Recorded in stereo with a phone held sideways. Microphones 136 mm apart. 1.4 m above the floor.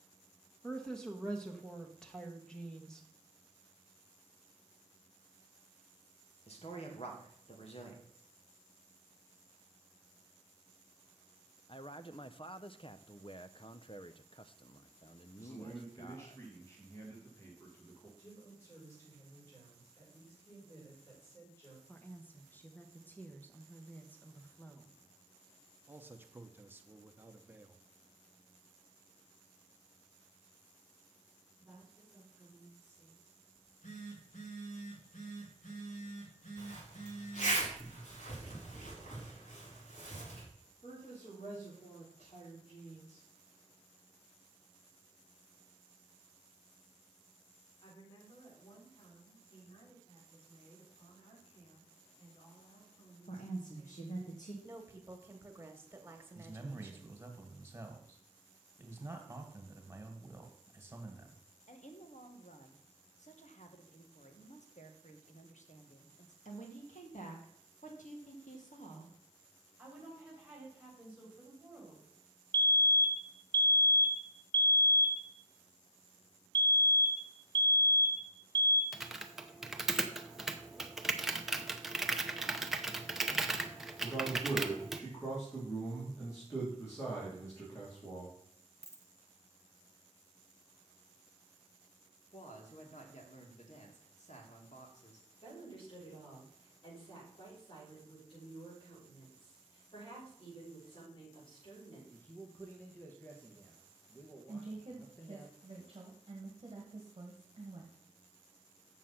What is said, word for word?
Earth is a reservoir of tired genes. The story of Rock, the Brazilian. I arrived at my father's capital where, contrary to custom, I found a new one. As soon as finished reading, she handed the paper to the court. Jim owed service to Henry Jones. At least he admitted that said Jones. For answer, she let the tears on her lids overflow. All such protests were without avail. That is a permanent state. Earth is a reservoir of tired genes. I remember at one time a night attack was made upon our camp and all our homes. For answer, she let the teeth. No people can progress that lacks imagination. His memories rose up of themselves. It was not often that of my own will I summoned them. And in the long run, such a habit of inquiry must bear fruit in understanding. And when he came back, what do you think he saw? I would not have had it happen so for the world. Without a word, she crossed the room and stood beside Mister Caswall. Was, who had not yet learned the dance, sat on boxes. Ben understood it all, and sat quite silent with demure countenance, perhaps even with something of sternness. He will put him into his dressing gown. We will watch. And Jacob kissed Rachel and lifted up his voice and wept.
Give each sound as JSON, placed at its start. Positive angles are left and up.
{"t": 0.6, "sound": "a woman speaking", "side_deg": 5, "distance_m": 1.0}
{"t": 6.5, "sound": "a man speaking", "side_deg": 55, "distance_m": 2.0}
{"t": 11.7, "sound": "a man speaking", "side_deg": 45, "distance_m": 0.5}
{"t": 15.4, "sound": "a man speaking", "side_deg": 20, "distance_m": 2.5}
{"t": 18.2, "sound": "a woman speaking", "side_deg": 20, "distance_m": 6.0}
{"t": 21.9, "sound": "a woman speaking", "side_deg": 15, "distance_m": 1.1}
{"t": 25.9, "sound": "a man speaking", "side_deg": -15, "distance_m": 0.8}
{"t": 31.6, "sound": "a woman speaking", "side_deg": -15, "distance_m": 4.5}
{"t": 33.5, "sound": "a phone buzzing", "side_deg": 85, "distance_m": 2.5}
{"t": 36.6, "sound": "a zipper", "side_deg": 80, "distance_m": 4.0}
{"t": 40.8, "sound": "a woman speaking", "side_deg": 65, "distance_m": 3.5}
{"t": 47.8, "sound": "a woman speaking", "side_deg": 45, "distance_m": 3.5}
{"t": 53.3, "sound": "a woman speaking", "side_deg": 85, "distance_m": 1.6}
{"t": 54.6, "sound": "a woman speaking", "side_deg": -20, "distance_m": 1.6}
{"t": 56.4, "sound": "a man speaking", "side_deg": -20, "distance_m": 1.7}
{"t": 61.7, "sound": "a woman speaking", "side_deg": 70, "distance_m": 1.4}
{"t": 66.5, "sound": "a woman speaking", "side_deg": 85, "distance_m": 2.0}
{"t": 69.8, "sound": "a woman speaking", "side_deg": -10, "distance_m": 4.0}
{"t": 72.5, "sound": "a fire alarm", "side_deg": -35, "distance_m": 0.8}
{"t": 78.9, "sound": "typing on a keyboard", "side_deg": -5, "distance_m": 0.7}
{"t": 84.0, "sound": "a man speaking", "side_deg": 25, "distance_m": 3.0}
{"t": 88.8, "sound": "a dropped coin", "side_deg": 20, "distance_m": 0.7}
{"t": 92.3, "sound": "a woman speaking", "side_deg": 70, "distance_m": 2.0}
{"t": 95.4, "sound": "a woman speaking", "side_deg": 40, "distance_m": 6.0}
{"t": 102.1, "sound": "a man speaking", "side_deg": 15, "distance_m": 1.4}
{"t": 104.5, "sound": "a woman speaking", "side_deg": -40, "distance_m": 1.6}